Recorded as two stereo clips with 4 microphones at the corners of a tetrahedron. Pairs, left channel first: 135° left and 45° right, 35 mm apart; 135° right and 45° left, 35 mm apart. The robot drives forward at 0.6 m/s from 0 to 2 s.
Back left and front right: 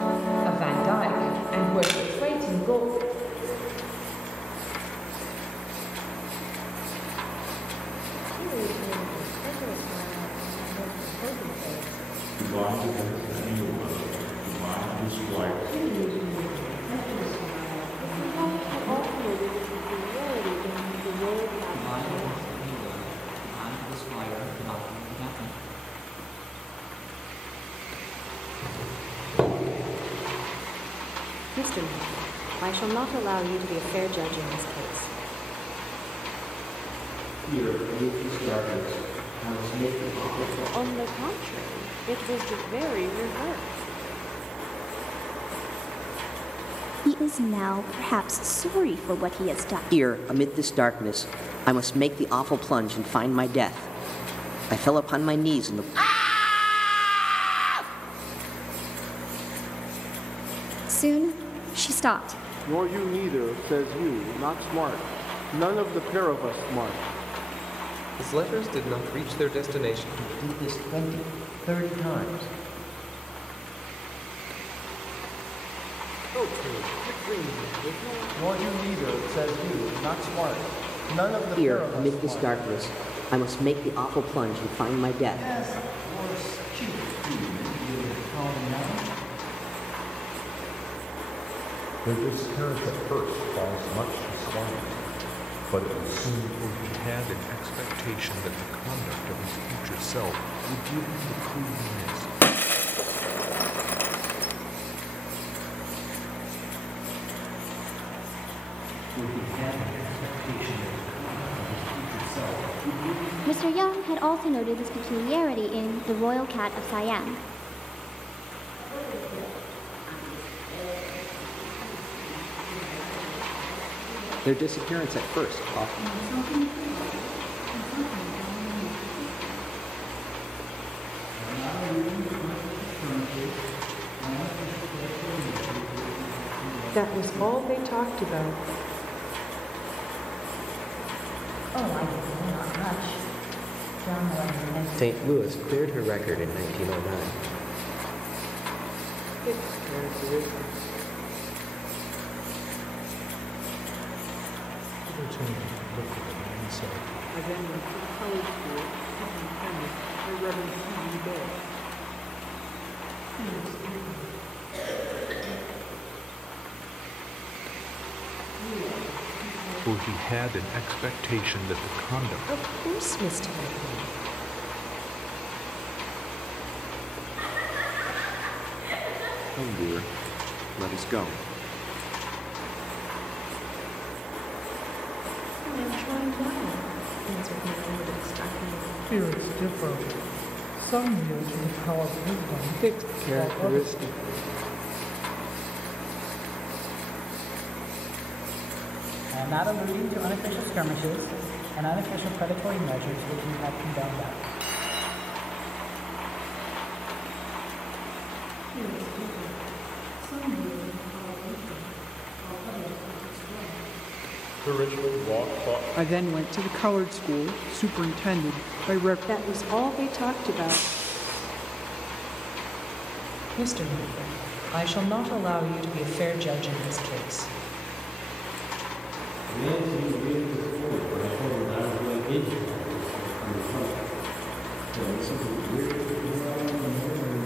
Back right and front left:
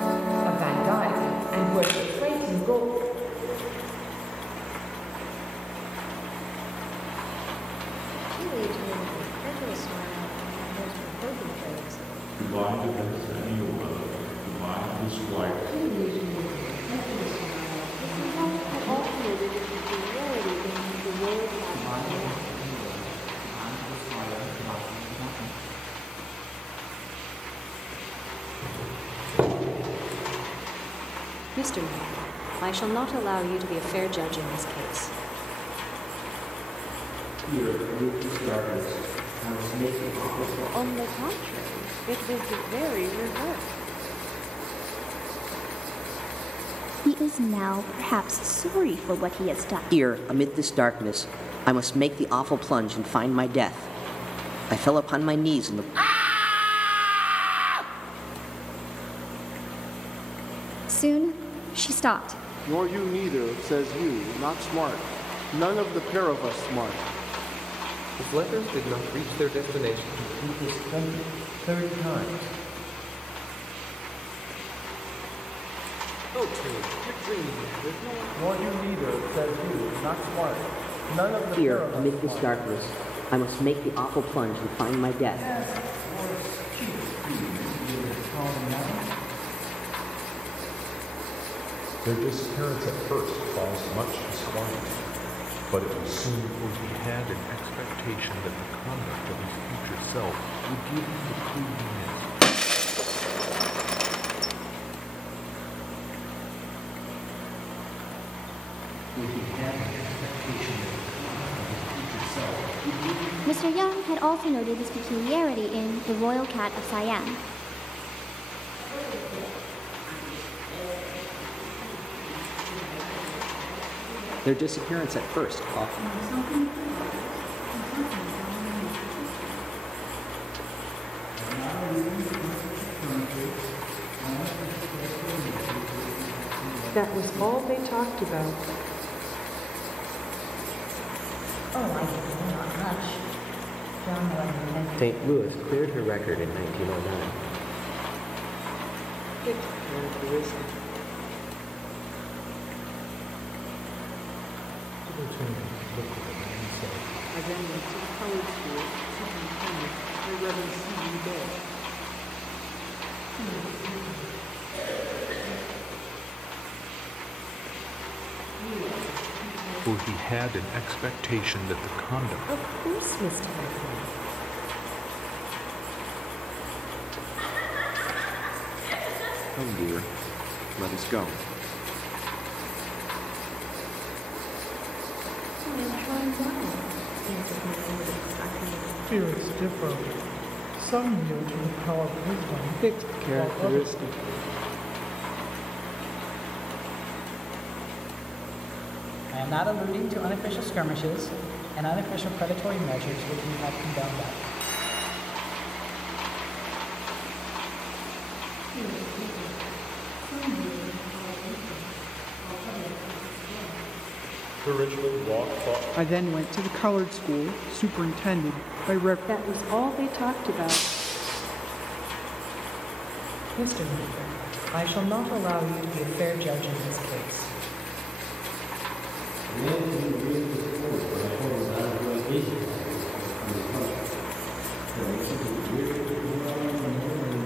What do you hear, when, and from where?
0.5 s a woman speaking: 60° left, 3.5 m; by 2.8 s 75° left, 3 m
1.8 s a camera shutter: 125° right, 2.5 m; by 2.0 s 130° right, 2.5 m
8.3 s a woman speaking: 135° left, 2 m
12.4 s a man speaking: 5° right, 7 m
15.6 s a woman speaking: 75° left, 8.5 m
18.0 s a woman speaking: 30° right, 1.8 m
21.7 s a man speaking: 40° left, 4.5 m
28.6 s a doorbell: 15° left, 3.5 m
31.6 s a woman speaking: 45° right, 1.3 m
37.5 s a man speaking: 95° left, 8 m
40.7 s a woman speaking: 10° left, 1.1 m
47.0 s a woman speaking: 25° left, 0.6 m
49.9 s a man speaking: 90° left, 0.6 m
56.0 s a scream: 70° left, 1.5 m
60.9 s a woman speaking: 140° right, 0.7 m
62.7 s a man speaking: 40° right, 1.0 m
68.2 s a man speaking: 40° left, 2 m
70.2 s a man speaking: 75° left, 2.5 m
76.3 s a man speaking: 130° left, 1.8 m
78.4 s a man speaking: 45° left, 2.5 m
81.6 s a man speaking: 140° right, 1.1 m
85.3 s a man speaking: 160° right, 5 m
92.0 s a man speaking: 120° left, 2 m
96.6 s a man speaking: 125° right, 1.3 m
102.4 s breaking glass: 155° left, 0.6 m
109.2 s a man speaking: 25° right, 9 m
113.5 s a woman speaking: 165° left, 0.9 m
118.8 s a man speaking: 120° left, 7.5 m
124.5 s a man speaking: 160° left, 0.8 m
126.0 s a woman speaking: 115° left, 6 m
131.3 s a man speaking: 150° right, 5 m
136.9 s a woman speaking: 175° right, 1.8 m
141.7 s a woman speaking: straight behind, 3.5 m
145.0 s a man speaking: 145° right, 1.6 m
149.4 s a man speaking: 80° right, 1.8 m
155.1 s a man speaking: 55° left, 2.5 m
157.3 s a woman speaking: 135° left, 1.4 m
163.4 s a woman speaking: 165° right, 4 m
164.7 s a cough: 145° right, 9 m
168.5 s a woman speaking: 80° left, 9 m
169.8 s a man speaking: 10° right, 1.0 m
172.5 s a woman speaking: 40° left, 1.5 m
177.4 s laughter: 80° right, 8 m
179.6 s a man speaking: 160° right, 1.1 m
185.7 s a woman speaking: 25° left, 1.9 m
189.1 s a woman speaking: 90° left, 2 m
192.8 s a man speaking: straight ahead, 1.1 m
199.3 s a man speaking: 65° right, 2.5 m
204.4 s cutlery clinking: 105° right, 5.5 m
208.7 s a woman speaking: 130° right, 7 m
214.7 s a man speaking: 95° left, 2.5 m
216.0 s a woman speaking: 135° right, 0.6 m
219.3 s a woman speaking: 60° left, 1.5 m
220.7 s breaking glass: 50° right, 2.5 m
223.6 s a woman speaking: 35° left, 2.5 m
229.5 s a man speaking: 40° left, 4.5 m
234.9 s a man speaking: 60° left, 7 m